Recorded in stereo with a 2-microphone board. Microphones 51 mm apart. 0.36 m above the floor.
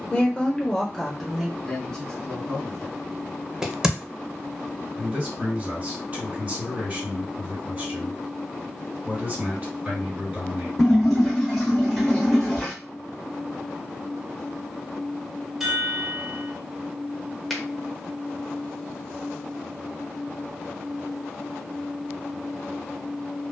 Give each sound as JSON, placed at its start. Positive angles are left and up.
{"t": 0.1, "sound": "a woman speaking", "side_deg": 25, "distance_m": 0.9}
{"t": 1.6, "sound": "a man speaking", "side_deg": 15, "distance_m": 1.7}
{"t": 3.6, "sound": "a crack", "side_deg": -15, "distance_m": 0.6}
{"t": 5.0, "sound": "a man speaking", "side_deg": -30, "distance_m": 2.0}
{"t": 10.8, "sound": "a splash", "side_deg": 5, "distance_m": 1.5}
{"t": 15.6, "sound": "a chime", "side_deg": -5, "distance_m": 1.3}
{"t": 17.5, "sound": "a finger snap", "side_deg": 0, "distance_m": 0.7}